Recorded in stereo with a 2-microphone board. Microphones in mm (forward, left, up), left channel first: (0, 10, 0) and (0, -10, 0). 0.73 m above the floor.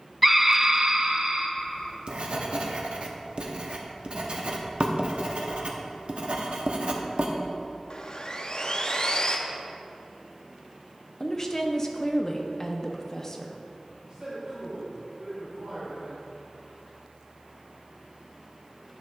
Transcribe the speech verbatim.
Understand this clearly, added the professor.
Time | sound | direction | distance
0.2 | a scream | 5° right (ahead or behind) | 0.5 m
1.6 | writing | 65° right (ahead or behind) | 0.8 m
7.9 | sawing | 45° left (ahead or behind) | 0.5 m
11.2 | a woman speaking | 25° left (ahead or behind) | 0.5 m
14.1 | a man speaking | 45° right (ahead or behind) | 2 m